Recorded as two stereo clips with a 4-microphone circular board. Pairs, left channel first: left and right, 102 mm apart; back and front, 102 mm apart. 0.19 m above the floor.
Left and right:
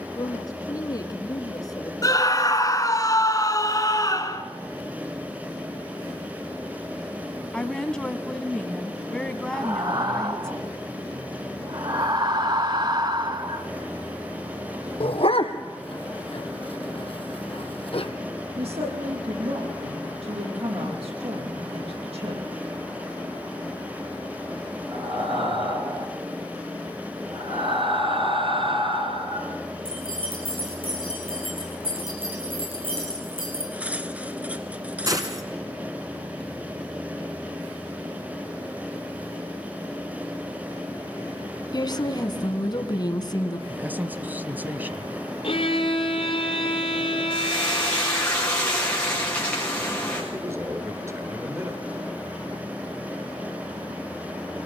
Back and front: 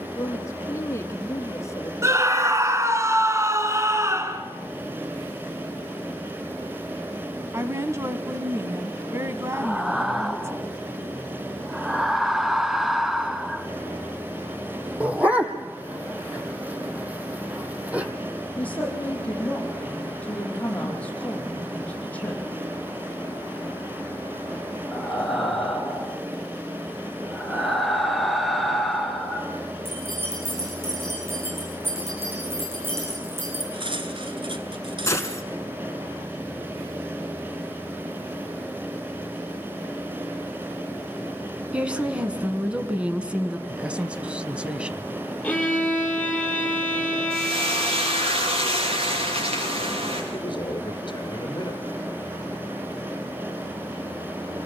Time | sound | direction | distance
0.1 | a woman speaking | 125° left | 1.6 m
2.0 | a scream | 50° left | 2.5 m
7.5 | a woman speaking | 10° left | 1.2 m
9.5 | breathing | 85° right | 1.0 m
15.0 | a dog barking | 75° left | 1.7 m
18.6 | a woman speaking | 105° right | 7 m
24.9 | breathing | 90° right | 2.5 m
29.9 | keys jangling | 65° right | 8.5 m
33.7 | cutlery clinking | 15° right | 1.4 m
35.1 | a gunshot | 130° right | 1.9 m
41.7 | a woman speaking | 75° left | 2.0 m
43.7 | a man speaking | 55° right | 1.0 m
45.4 | a violin | 100° left | 2.5 m
47.3 | frying | 10° left | 7 m
50.3 | a man speaking | 150° right | 2.5 m